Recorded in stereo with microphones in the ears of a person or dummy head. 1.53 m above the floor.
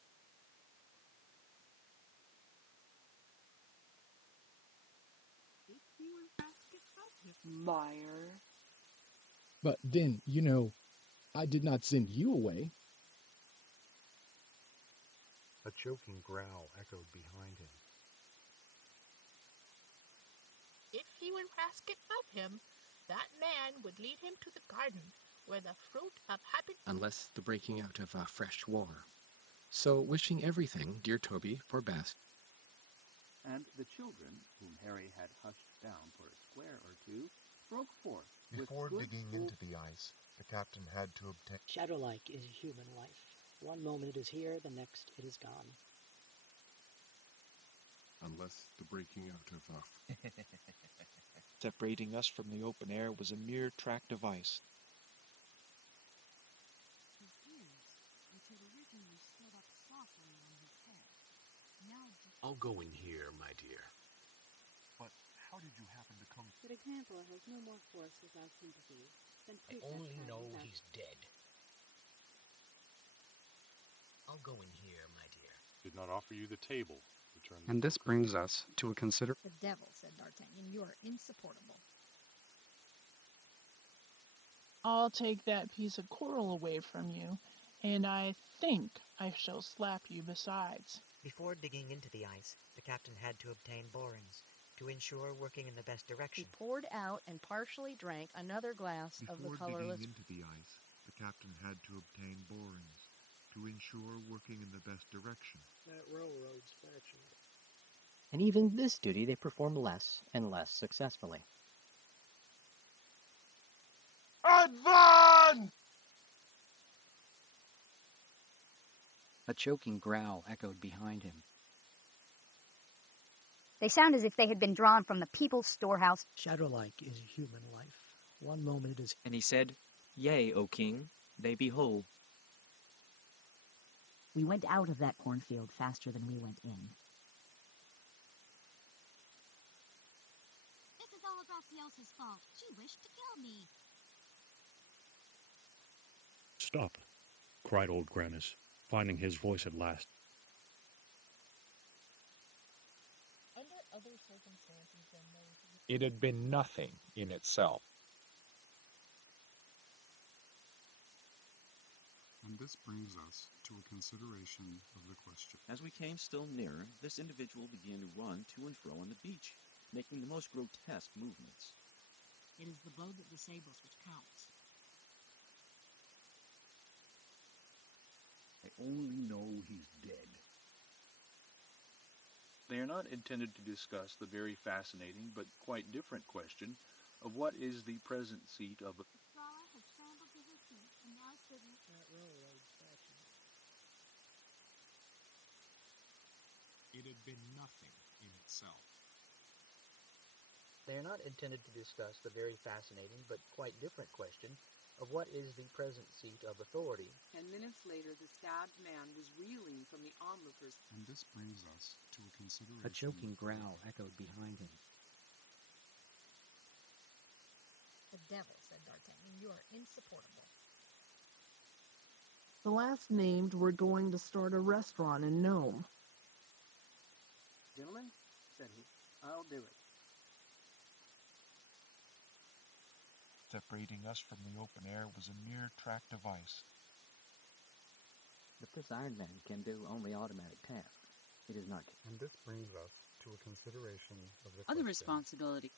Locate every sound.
5.7 s a woman speaking: 70° left (ahead or behind)
7.4 s a woman speaking: 35° right (ahead or behind)
9.6 s a man speaking: 25° left (ahead or behind)
15.6 s a man speaking: 15° left (ahead or behind)
20.9 s a woman speaking: 80° right
26.9 s a man speaking: 75° right (ahead or behind)
33.4 s a man speaking: 55° right (ahead or behind)
38.5 s a man speaking: 30° left (ahead or behind)
41.7 s a man speaking: 45° right (ahead or behind)
48.2 s a man speaking: 55° left (ahead or behind)
50.1 s laughter: 55° right (ahead or behind)
51.6 s a man speaking: 40° right (ahead or behind)
57.2 s a woman speaking: 65° left (ahead or behind)
62.4 s a man speaking: 80° right
65.0 s a man speaking: 10° right (ahead or behind)
66.6 s a woman speaking: 55° right (ahead or behind)
69.7 s a man speaking: 10° right (ahead or behind)
74.3 s a man speaking: 85° left
75.8 s a man speaking: 5° left (ahead or behind)
77.7 s a man speaking: centre (ahead or behind)
79.4 s a woman speaking: 75° left (ahead or behind)
84.8 s a woman speaking: 25° right (ahead or behind)
91.2 s a man speaking: 55° left (ahead or behind)
96.4 s a woman speaking: 5° left (ahead or behind)
99.2 s a man speaking: 40° right (ahead or behind)
105.8 s a man speaking: 60° left (ahead or behind)
108.3 s a man speaking: 20° right (ahead or behind)
114.4 s a shout: 30° left (ahead or behind)
119.5 s a man speaking: centre (ahead or behind)
123.8 s a woman speaking: 15° left (ahead or behind)
126.4 s a man speaking: 80° left
129.2 s a man speaking: 65° left (ahead or behind)
134.3 s a man speaking: 80° left
141.0 s a woman speaking: 80° left
146.6 s a man speaking: 50° right (ahead or behind)
153.6 s a woman speaking: 30° left (ahead or behind)
155.9 s a man speaking: 35° right (ahead or behind)
162.4 s a man speaking: 75° left (ahead or behind)
165.7 s a man speaking: 65° left (ahead or behind)
172.6 s a woman speaking: 45° left (ahead or behind)
178.6 s a man speaking: 55° right (ahead or behind)
182.7 s a man speaking: 5° left (ahead or behind)
189.1 s a woman speaking: 30° left (ahead or behind)
191.9 s a man speaking: 30° right (ahead or behind)
196.9 s a man speaking: 65° left (ahead or behind)
200.9 s a man speaking: 25° right (ahead or behind)
207.3 s a woman speaking: 75° left (ahead or behind)
210.9 s a man speaking: 55° left (ahead or behind)
212.8 s a man speaking: 60° right (ahead or behind)
218.1 s a woman speaking: 85° left
222.7 s a woman speaking: 75° right (ahead or behind)
227.8 s a man speaking: 25° left (ahead or behind)
233.5 s a man speaking: 40° left (ahead or behind)
238.6 s a man speaking: 30° left (ahead or behind)
242.0 s a man speaking: 10° right (ahead or behind)
244.7 s a woman speaking: 85° left